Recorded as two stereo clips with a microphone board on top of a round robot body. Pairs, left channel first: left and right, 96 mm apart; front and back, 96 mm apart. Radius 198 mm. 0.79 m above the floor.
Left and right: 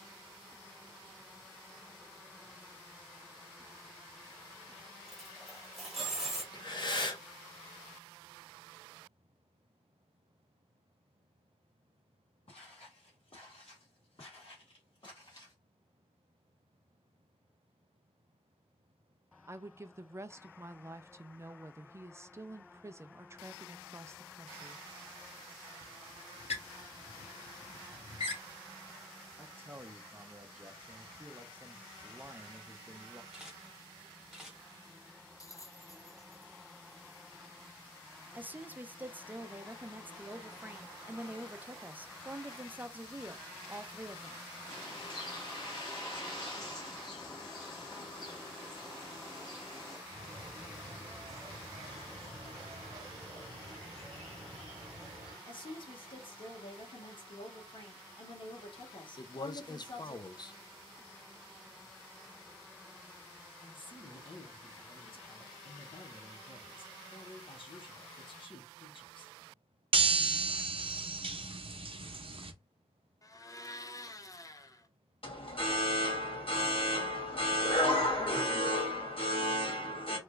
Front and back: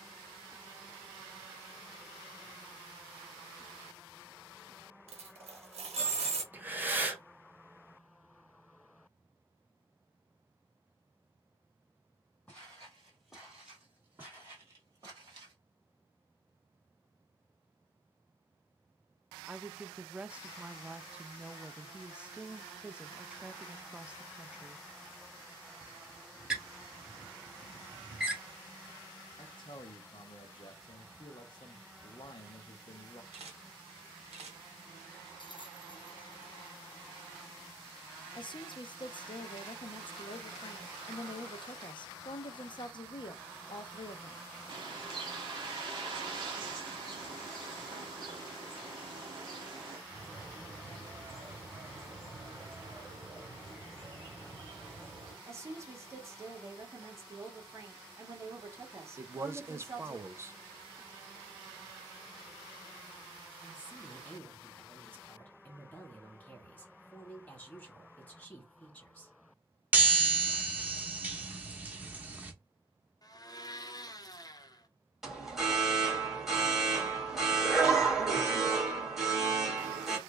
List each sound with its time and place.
5.1 s a dropped coin: straight behind, 0.8 m
6.5 s breathing: 110° left, 1.1 m
12.5 s footsteps: 75° left, 2.0 m; by 15.6 s 140° left, 1.7 m
19.5 s a woman speaking: 115° right, 0.5 m
25.8 s a squeak: 95° left, 1.9 m
29.4 s a man speaking: 25° right, 0.7 m
33.3 s a camera shutter: 175° right, 0.8 m
35.4 s a bell: 35° left, 0.8 m
38.3 s a woman speaking: 20° right, 0.7 m
44.7 s a bird: 135° left, 0.8 m
50.1 s a bird: 120° right, 0.9 m
55.5 s a woman speaking: 120° left, 1.5 m
59.2 s a man speaking: 120° left, 0.6 m
63.6 s a woman speaking: 75° left, 1.9 m
69.9 s a chime: 105° right, 0.8 m
73.2 s a blender: 40° left, 0.7 m
75.2 s an alarm: 95° left, 1.9 m